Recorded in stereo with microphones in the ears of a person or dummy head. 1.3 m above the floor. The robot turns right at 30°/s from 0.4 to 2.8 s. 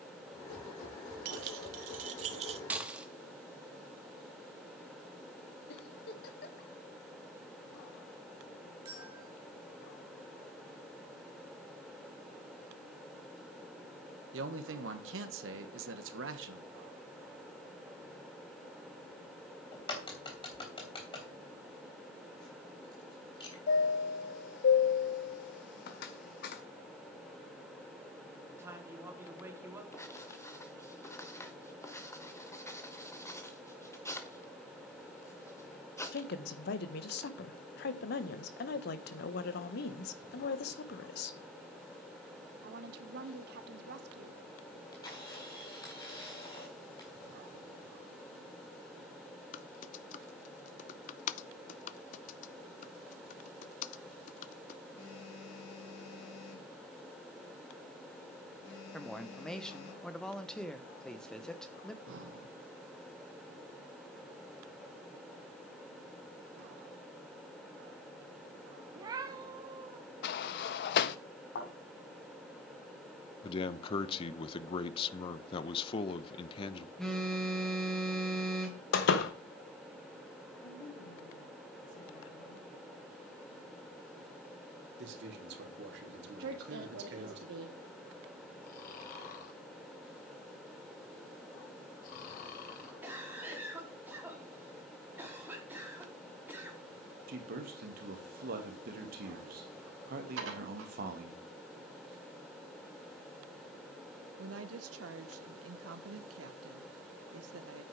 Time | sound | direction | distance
1.2 | keys jangling | 90° right | 0.7 m
2.7 | dishes clattering | 10° right (ahead or behind) | 1.4 m
5.7 | a giggle | 65° left (ahead or behind) | 1.7 m
8.8 | a bell | 25° right (ahead or behind) | 2.5 m
14.3 | a man speaking | 75° right (ahead or behind) | 1.2 m
19.7 | a crack | 30° left (ahead or behind) | 3 m
23.7 | a chime | 55° left (ahead or behind) | 1.4 m
28.5 | a man speaking | 15° right (ahead or behind) | 2.5 m
29.9 | writing | 15° left (ahead or behind) | 1.2 m
36.1 | a woman speaking | 60° left (ahead or behind) | 1.2 m
42.6 | a woman speaking | 60° right (ahead or behind) | 1.2 m
44.7 | a camera shutter | 25° left (ahead or behind) | 3.5 m
49.5 | typing on a keyboard | 50° left (ahead or behind) | 0.6 m
54.9 | a phone buzzing | 80° left | 4.5 m
58.9 | a woman speaking | centre (ahead or behind) | 1.2 m
62.1 | breathing | 65° right (ahead or behind) | 1.1 m
68.9 | a cat meowing | 25° right (ahead or behind) | 1.1 m
70.2 | a sliding door | 65° left (ahead or behind) | 0.8 m
71.5 | a thud | 50° left (ahead or behind) | 8 m
73.4 | a man speaking | 35° left (ahead or behind) | 0.8 m
77.0 | a phone buzzing | centre (ahead or behind) | 1.7 m
78.9 | a door slam | 70° left (ahead or behind) | 1.1 m
80.6 | a woman speaking | 35° left (ahead or behind) | 6 m
85.0 | a man speaking | 65° right (ahead or behind) | 3 m
86.4 | a woman speaking | 75° right (ahead or behind) | 1.6 m
88.6 | snoring | 55° left (ahead or behind) | 3 m
93.0 | a cough | 10° right (ahead or behind) | 3.5 m
97.3 | a man speaking | 55° right (ahead or behind) | 1.9 m
100.4 | dishes clattering | 80° right | 3 m
104.4 | a woman speaking | 75° right (ahead or behind) | 0.9 m